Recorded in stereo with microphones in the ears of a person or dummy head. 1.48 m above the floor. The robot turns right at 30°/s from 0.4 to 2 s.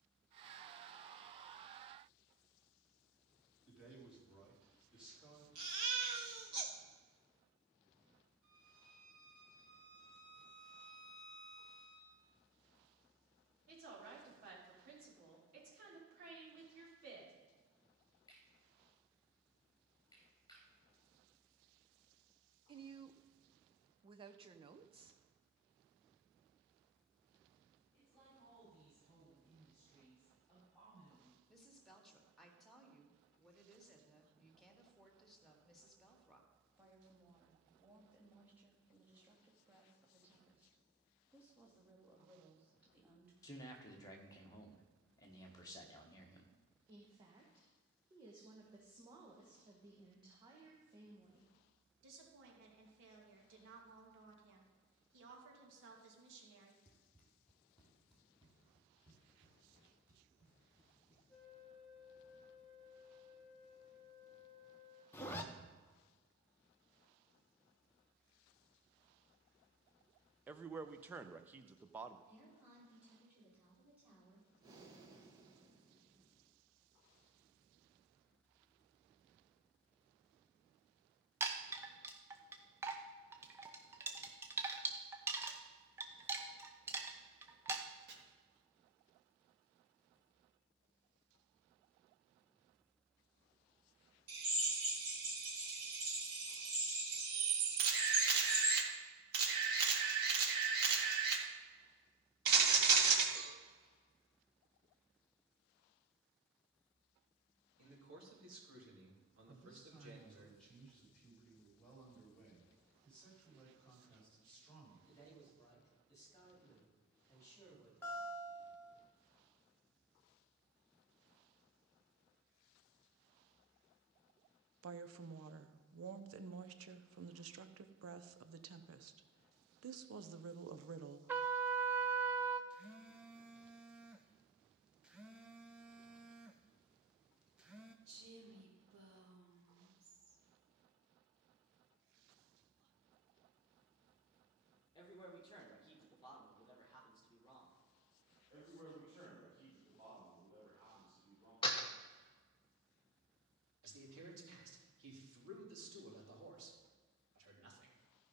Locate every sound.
3.7 s a man speaking: 5° right (ahead or behind), 3 m
5.5 s a baby crying: 25° right (ahead or behind), 0.8 m
8.4 s a violin: 45° right (ahead or behind), 2 m
13.7 s a woman speaking: 50° right (ahead or behind), 3.5 m
18.3 s cutlery clinking: 20° left (ahead or behind), 4.5 m
22.7 s a woman speaking: 25° right (ahead or behind), 0.7 m
27.9 s a woman speaking: 10° left (ahead or behind), 5 m
31.5 s a woman speaking: centre (ahead or behind), 1.8 m
36.8 s a woman speaking: 10° right (ahead or behind), 2.5 m
43.4 s a man speaking: 20° left (ahead or behind), 1.4 m
46.9 s a woman speaking: 25° right (ahead or behind), 1.4 m
52.0 s a woman speaking: 75° right (ahead or behind), 2.5 m
56.9 s running footsteps: 15° left (ahead or behind), 1.7 m; by 61.2 s 10° right (ahead or behind), 5 m
61.3 s a flute: centre (ahead or behind), 1.8 m
65.1 s a zipper: 10° left (ahead or behind), 0.9 m
70.5 s a man speaking: 10° right (ahead or behind), 0.6 m
72.3 s a woman speaking: 5° right (ahead or behind), 4.5 m
74.6 s breathing: 20° right (ahead or behind), 0.9 m
81.4 s a chime: 10° right (ahead or behind), 0.8 m
88.1 s chopping: 65° right (ahead or behind), 2.5 m
94.3 s a drill: 70° right (ahead or behind), 3.5 m
97.8 s a camera shutter: 60° right (ahead or behind), 1.9 m
103.3 s a cowbell: 80° right, 1.8 m
107.8 s a man speaking: 85° right, 3 m
109.5 s a man speaking: 10° left (ahead or behind), 4.5 m
115.1 s a man speaking: 20° left (ahead or behind), 3.5 m
118.0 s a guitar: 10° left (ahead or behind), 2.5 m
124.8 s a woman speaking: 80° right, 0.8 m
131.3 s a trumpet: 10° right (ahead or behind), 0.5 m
132.7 s a phone buzzing: 5° right (ahead or behind), 0.6 m
138.1 s a woman speaking: 85° right, 2.5 m
144.9 s a man speaking: 25° left (ahead or behind), 4 m
148.5 s a man speaking: 25° right (ahead or behind), 4.5 m
151.6 s a door slam: 30° left (ahead or behind), 0.8 m
153.8 s a man speaking: 80° right, 3.5 m